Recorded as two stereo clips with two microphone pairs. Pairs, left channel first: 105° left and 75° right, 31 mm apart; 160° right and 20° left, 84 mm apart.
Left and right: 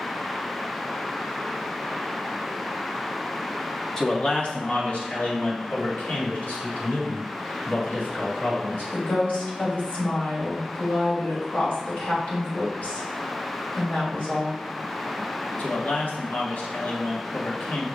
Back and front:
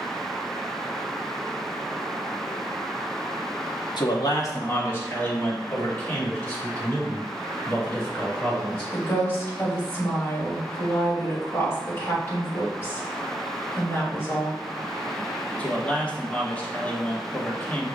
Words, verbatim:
So at last in August, Hallie went over to Cambridge to speak to Newton about the difficult problems. The ghost of a smile glided across the captain's lips, and that was all. So at last in August, Hallie went over to Cambridge.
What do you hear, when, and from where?
4.0 s a man speaking: 175° left, 1.0 m; by 8.8 s 115° left, 5 m
8.9 s a woman speaking: 135° left, 1.9 m
15.6 s a man speaking: 125° left, 1.0 m